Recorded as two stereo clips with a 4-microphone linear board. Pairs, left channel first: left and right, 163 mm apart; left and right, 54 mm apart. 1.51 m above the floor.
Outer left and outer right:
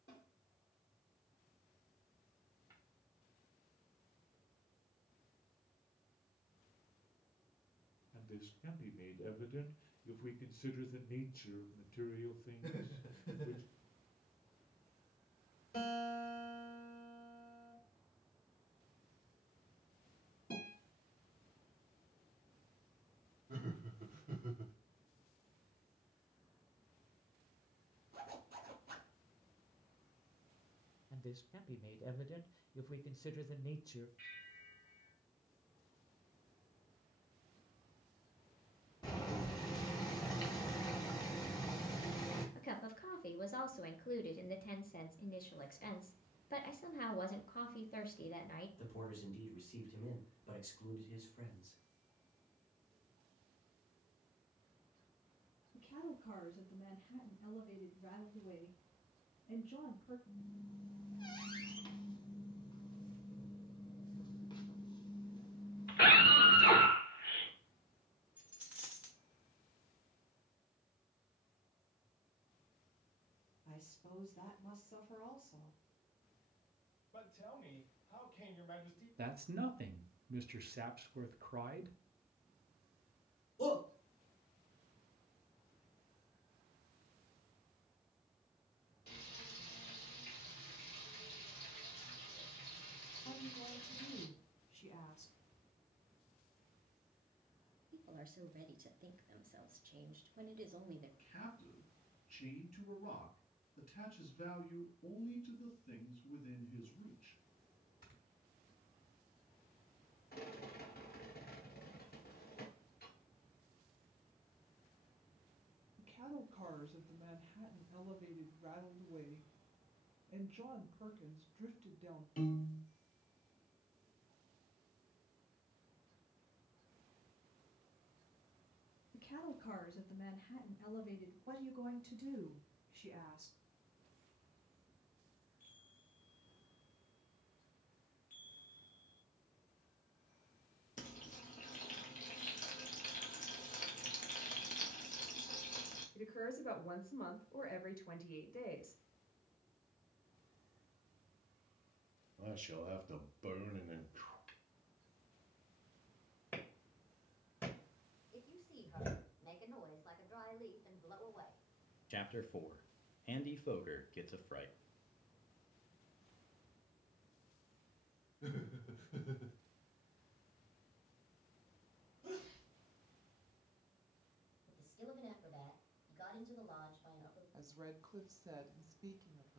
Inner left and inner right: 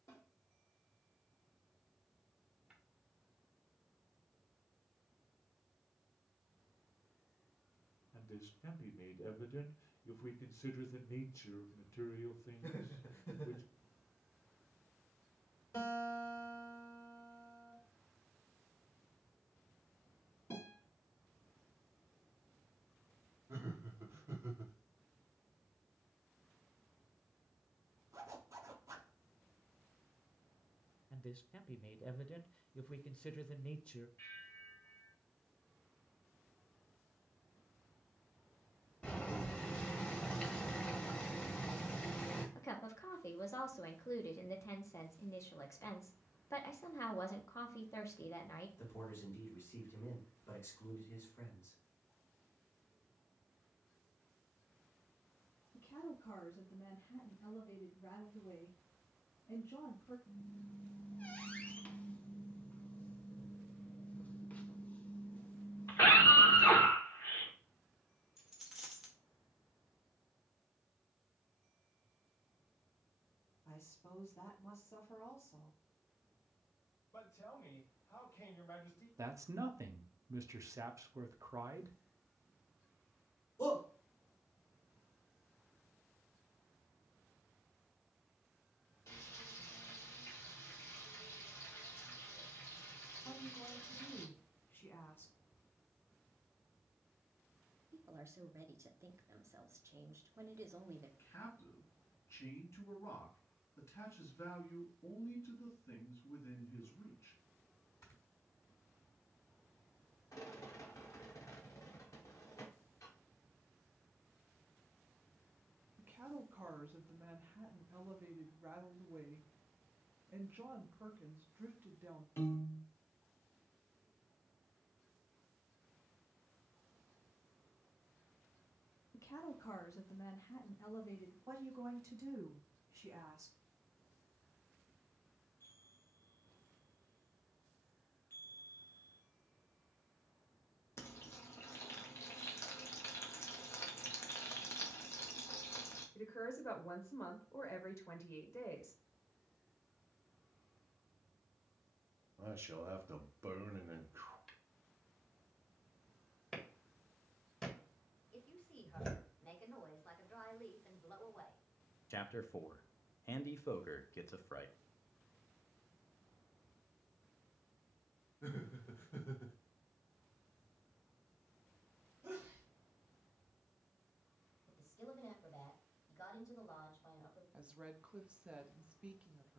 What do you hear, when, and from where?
0.1 s a snare drum: 75° left (ahead or behind), 2 m
2.7 s tapping: 20° right (ahead or behind), 1.7 m
8.1 s a man speaking: 65° left (ahead or behind), 1.0 m
12.6 s laughter: 55° left (ahead or behind), 1.5 m
15.7 s a guitar: 70° left (ahead or behind), 2.5 m
20.5 s a guitar: 65° left (ahead or behind), 3 m
23.5 s laughter: 55° right (ahead or behind), 1.3 m
28.1 s a zipper: 70° right (ahead or behind), 0.7 m
31.1 s a man speaking: 20° left (ahead or behind), 0.5 m
34.2 s a bell: 60° left (ahead or behind), 1.2 m
39.0 s boiling: 25° left (ahead or behind), 1.4 m
42.5 s a woman speaking: 60° left (ahead or behind), 0.9 m
48.8 s a man speaking: 65° left (ahead or behind), 2.5 m
55.7 s a woman speaking: 70° left (ahead or behind), 2 m
60.3 s a squeak: 25° left (ahead or behind), 0.6 m
65.9 s a scream: 80° left, 1.4 m
68.4 s a dropped coin: 10° right (ahead or behind), 1.1 m
73.7 s a woman speaking: 60° left (ahead or behind), 2.5 m
77.1 s a man speaking: 80° left, 2.5 m
79.2 s a man speaking: 75° right (ahead or behind), 0.6 m
83.6 s a shout: 80° left, 2.5 m
89.1 s frying: 80° left, 2.5 m
93.2 s a woman speaking: 40° left (ahead or behind), 1.1 m
97.9 s a woman speaking: 60° right (ahead or behind), 0.8 m
101.2 s a man speaking: 70° left (ahead or behind), 2.5 m
108.0 s snoring: 65° left (ahead or behind), 3 m
110.3 s a rattle: 70° left (ahead or behind), 0.9 m
116.0 s a woman speaking: 40° right (ahead or behind), 0.8 m
122.4 s a piano: 55° left (ahead or behind), 0.7 m
129.1 s a woman speaking: 70° left (ahead or behind), 0.6 m
131.5 s a woman speaking: 85° right, 1.5 m
135.6 s a chime: 60° left (ahead or behind), 3 m
141.0 s frying: 50° left (ahead or behind), 0.9 m
146.2 s a woman speaking: 60° left (ahead or behind), 1.0 m
152.4 s a man speaking: 55° right (ahead or behind), 0.8 m
154.5 s tapping: 5° left (ahead or behind), 1.3 m
156.5 s a clap: 10° left (ahead or behind), 1.3 m
158.3 s a woman speaking: 25° left (ahead or behind), 1.1 m
162.1 s a man speaking: 55° left (ahead or behind), 0.5 m
168.4 s laughter: 45° left (ahead or behind), 0.9 m
172.2 s a sneeze: 60° right (ahead or behind), 1.8 m
174.7 s a woman speaking: 80° left, 3 m
177.5 s a woman speaking: 20° right (ahead or behind), 0.7 m